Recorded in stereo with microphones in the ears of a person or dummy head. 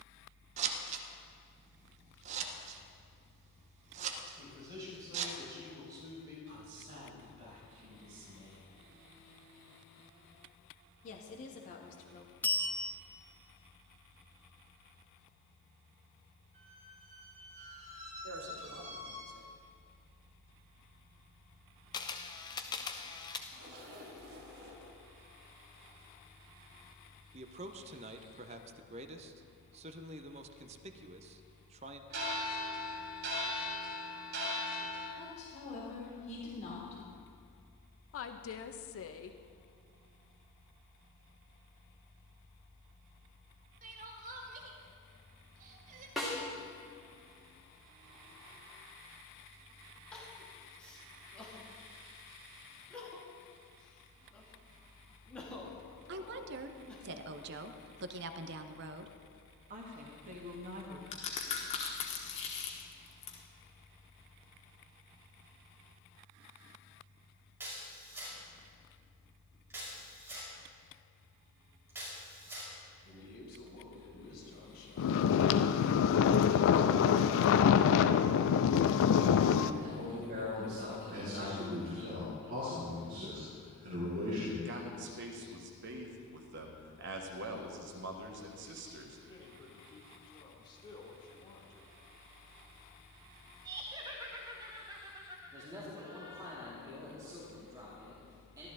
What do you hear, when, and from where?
0.6 s scissors: 35° right (ahead or behind), 1.1 m
4.4 s a man speaking: 15° right (ahead or behind), 6 m
6.5 s a man speaking: 35° right (ahead or behind), 6 m
11.0 s a woman speaking: 50° left (ahead or behind), 1.6 m
12.4 s a bell: 20° left (ahead or behind), 1.0 m
16.5 s a squeak: 35° right (ahead or behind), 3.5 m
18.2 s a man speaking: 75° right (ahead or behind), 2 m
21.9 s a camera shutter: 20° left (ahead or behind), 0.6 m
23.5 s a zipper: 50° right (ahead or behind), 2 m
27.3 s a man speaking: 35° right (ahead or behind), 0.7 m
32.1 s a bell: 55° right (ahead or behind), 4.5 m
35.2 s a woman speaking: 45° left (ahead or behind), 3.5 m
38.1 s a woman speaking: 65° left (ahead or behind), 0.9 m
43.8 s crying: 40° right (ahead or behind), 1.5 m
46.2 s a snare drum: 5° right (ahead or behind), 1.7 m
50.1 s crying: 10° left (ahead or behind), 2.5 m
56.1 s a woman speaking: 55° right (ahead or behind), 0.7 m
59.7 s a woman speaking: 40° right (ahead or behind), 1.7 m
61.1 s a crack: 25° left (ahead or behind), 1.1 m
67.6 s a camera shutter: 10° right (ahead or behind), 5 m
73.0 s a man speaking: 60° left (ahead or behind), 5.5 m
75.0 s snoring: 80° left, 0.6 m
79.8 s a man speaking: 45° right (ahead or behind), 5.5 m
81.1 s a man speaking: 45° right (ahead or behind), 3 m
84.7 s a man speaking: 60° right (ahead or behind), 1.6 m
89.3 s a man speaking: 30° left (ahead or behind), 3 m
93.7 s laughter: 20° right (ahead or behind), 1.8 m
95.5 s a man speaking: 15° right (ahead or behind), 3 m